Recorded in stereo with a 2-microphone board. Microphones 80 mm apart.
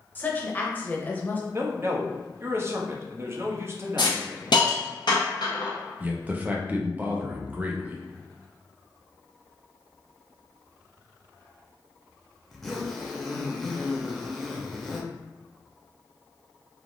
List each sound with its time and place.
0.1 s a woman speaking: 25° left (ahead or behind), 0.7 m
1.5 s a man speaking: 35° right (ahead or behind), 0.6 m
4.0 s a hiss: 65° left (ahead or behind), 0.8 m
6.0 s a man speaking: 20° right (ahead or behind), 0.6 m
12.5 s a zipper: 5° left (ahead or behind), 0.6 m